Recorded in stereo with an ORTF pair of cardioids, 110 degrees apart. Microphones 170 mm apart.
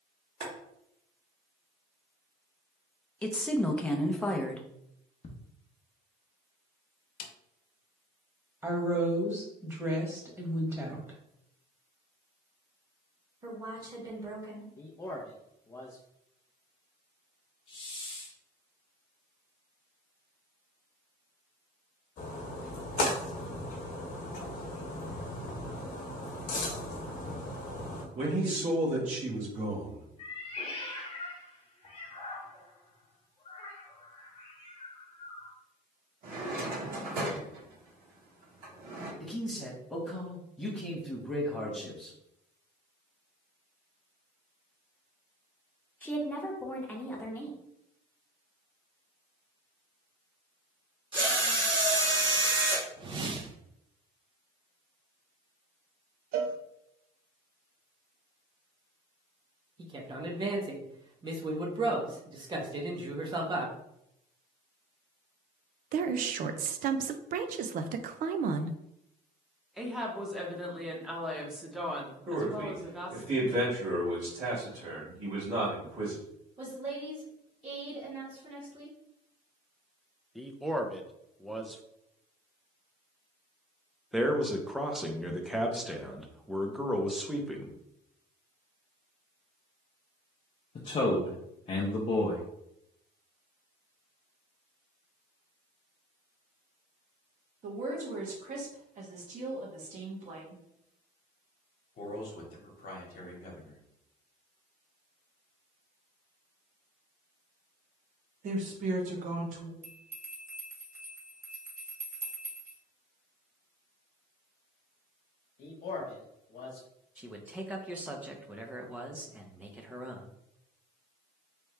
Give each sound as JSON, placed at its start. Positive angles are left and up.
{"t": 0.4, "sound": "boiling", "azimuth_deg": -45, "distance_m": 2.0}
{"t": 3.2, "sound": "a woman speaking", "azimuth_deg": 5, "distance_m": 0.7}
{"t": 5.2, "sound": "ticking", "azimuth_deg": 40, "distance_m": 0.9}
{"t": 7.2, "sound": "a snare drum", "azimuth_deg": 60, "distance_m": 0.5}
{"t": 8.6, "sound": "a woman speaking", "azimuth_deg": -15, "distance_m": 1.5}
{"t": 13.4, "sound": "a woman speaking", "azimuth_deg": -20, "distance_m": 1.5}
{"t": 14.8, "sound": "a man speaking", "azimuth_deg": 15, "distance_m": 0.7}
{"t": 17.7, "sound": "a hiss", "azimuth_deg": 30, "distance_m": 1.1}
{"t": 22.2, "sound": "a splash", "azimuth_deg": 55, "distance_m": 1.1}
{"t": 28.1, "sound": "a man speaking", "azimuth_deg": -45, "distance_m": 1.4}
{"t": 30.2, "sound": "a cat meowing", "azimuth_deg": 35, "distance_m": 1.2}
{"t": 36.2, "sound": "a drawer", "azimuth_deg": -65, "distance_m": 1.8}
{"t": 39.2, "sound": "a man speaking", "azimuth_deg": 5, "distance_m": 1.4}
{"t": 46.0, "sound": "a woman speaking", "azimuth_deg": 10, "distance_m": 1.1}
{"t": 51.1, "sound": "a drill", "azimuth_deg": -30, "distance_m": 1.5}
{"t": 53.0, "sound": "a whoosh", "azimuth_deg": -30, "distance_m": 0.6}
{"t": 56.3, "sound": "a cowbell", "azimuth_deg": -70, "distance_m": 0.5}
{"t": 59.8, "sound": "a man speaking", "azimuth_deg": -25, "distance_m": 1.0}
{"t": 65.9, "sound": "a woman speaking", "azimuth_deg": -55, "distance_m": 0.5}
{"t": 69.8, "sound": "a woman speaking", "azimuth_deg": -5, "distance_m": 1.1}
{"t": 72.3, "sound": "a man speaking", "azimuth_deg": -35, "distance_m": 1.8}
{"t": 76.6, "sound": "a woman speaking", "azimuth_deg": -35, "distance_m": 1.6}
{"t": 80.3, "sound": "a man speaking", "azimuth_deg": 0, "distance_m": 0.6}
{"t": 84.1, "sound": "a man speaking", "azimuth_deg": -5, "distance_m": 0.8}
{"t": 90.8, "sound": "a man speaking", "azimuth_deg": 35, "distance_m": 0.7}
{"t": 97.6, "sound": "a woman speaking", "azimuth_deg": -50, "distance_m": 1.5}
{"t": 102.0, "sound": "a man speaking", "azimuth_deg": 55, "distance_m": 1.3}
{"t": 108.4, "sound": "a woman speaking", "azimuth_deg": -50, "distance_m": 1.2}
{"t": 109.8, "sound": "a bell", "azimuth_deg": -15, "distance_m": 1.3}
{"t": 115.6, "sound": "a man speaking", "azimuth_deg": 60, "distance_m": 1.1}
{"t": 117.2, "sound": "a man speaking", "azimuth_deg": -10, "distance_m": 0.8}